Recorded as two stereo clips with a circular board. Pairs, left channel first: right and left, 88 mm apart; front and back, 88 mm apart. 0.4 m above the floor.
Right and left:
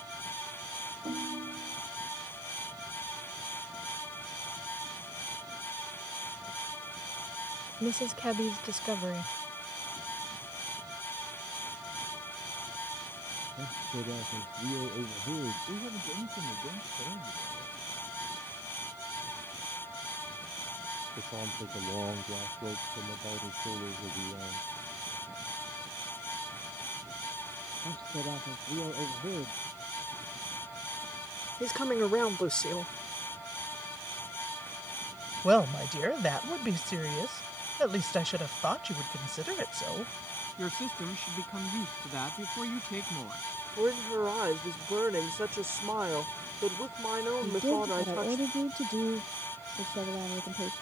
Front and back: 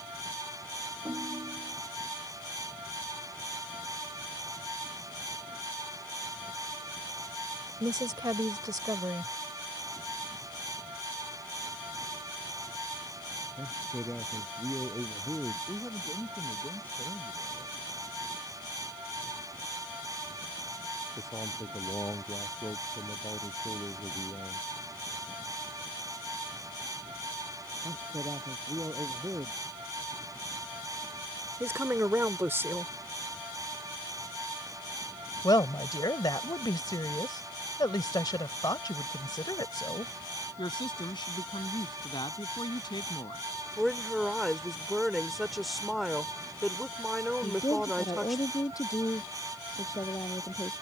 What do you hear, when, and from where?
1.1 s a ringtone: 115° left
7.8 s a woman speaking: 165° left
13.6 s a man speaking: 95° left
15.7 s a man speaking: 70° left
21.2 s a man speaking: 55° left
27.8 s a man speaking: 130° left
31.6 s a woman speaking: 155° right
35.4 s a woman speaking: 5° left
40.6 s a woman speaking: 20° right
43.8 s a woman speaking: 90° left
47.4 s a woman speaking: 45° left